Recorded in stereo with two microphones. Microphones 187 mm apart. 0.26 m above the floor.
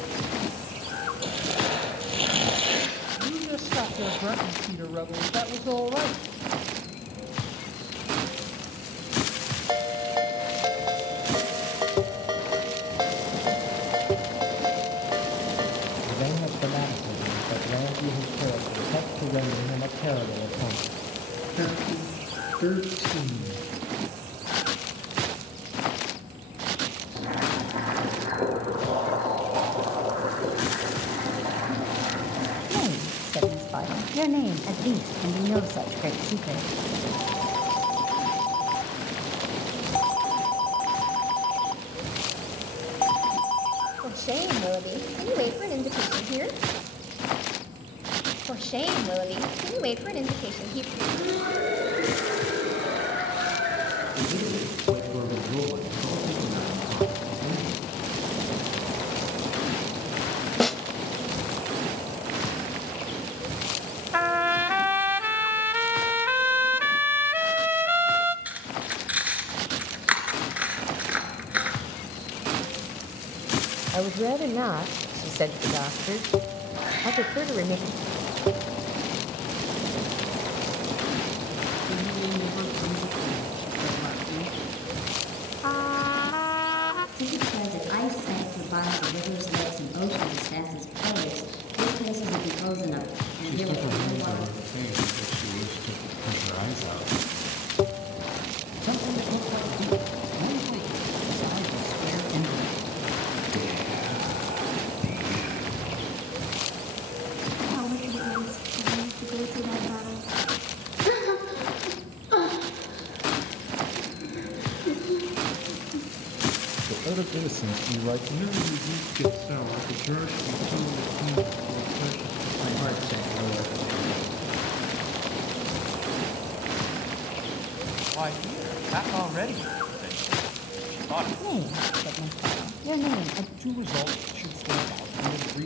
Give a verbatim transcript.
You just got their Breton Cedar rebels. That was all right. The reign of fanaticism that ran through his court was set to render him a terrible opponent. Chapter thirteen. Your name, at least, can be no such great secret. For shame, Willoughby. Can you wait for an invitation here? For shame, Willoughby. Can you wait for an invitation here? Wait for a withdrawal and not taking that in time. I would rather not, she said to the doctor. I prefer to remain. Then you may never come to court, she said, laughing. Simply because if I sank to the bottoms of rivers, lakes, and oceans as fast as crows, those places would be frozen up. And she stuck her hands over her face as if she wished to push her eyes out. Something that looked like beef, one Quaker, besides a square envelope. Dare to be you. How wicked it was of me to go through that battle. But out of innocence we write. Whenever your yeast gets sour, the jar should be thoroughly cleaned before a precious book. My heart sank lower and lower. Why, dear, back already, said she. She thought it. Nay, said Miss Final. Your name. And two results should stand out amid brief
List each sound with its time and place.
1.2 s tearing paper: 30° right (ahead or behind), 4 m
3.2 s a woman speaking: 15° right (ahead or behind), 1.4 m
9.7 s a ringtone: 20° right (ahead or behind), 1.3 m
16.1 s a man speaking: 45° left (ahead or behind), 1.4 m
21.6 s a woman speaking: 60° left (ahead or behind), 4 m
27.1 s boiling: 35° right (ahead or behind), 8.5 m
32.7 s a woman speaking: 15° right (ahead or behind), 1.1 m
37.1 s a phone ringing: 30° left (ahead or behind), 0.6 m
44.0 s a woman speaking: 15° right (ahead or behind), 1.5 m
48.5 s a woman speaking: 5° left (ahead or behind), 1.6 m
50.9 s laughter: 75° right (ahead or behind), 4.5 m
54.2 s a man speaking: 30° right (ahead or behind), 3.5 m
60.6 s a snare drum: centre (ahead or behind), 0.5 m
64.1 s a trumpet: 10° right (ahead or behind), 0.9 m
68.5 s cutlery clinking: 10° right (ahead or behind), 2.5 m
73.9 s a woman speaking: 15° right (ahead or behind), 0.9 m
76.8 s a cat meowing: 30° right (ahead or behind), 7 m
81.9 s a woman speaking: 25° left (ahead or behind), 2 m
85.6 s a trumpet: 20° left (ahead or behind), 0.5 m
87.2 s a woman speaking: 65° left (ahead or behind), 2.5 m
93.4 s a man speaking: 35° left (ahead or behind), 2.5 m
98.8 s a man speaking: 55° right (ahead or behind), 1.6 m
103.5 s whispering: 55° right (ahead or behind), 2.5 m
107.6 s a woman speaking: 10° right (ahead or behind), 3 m
111.0 s a gasp: 70° left (ahead or behind), 3 m
116.9 s a man speaking: 30° right (ahead or behind), 1.2 m
118.3 s a man speaking: 60° left (ahead or behind), 1.9 m
122.6 s a man speaking: 25° left (ahead or behind), 4.5 m
128.1 s a man speaking: 10° right (ahead or behind), 1.9 m
131.4 s a woman speaking: 20° left (ahead or behind), 1.0 m
133.6 s a man speaking: 35° right (ahead or behind), 1.6 m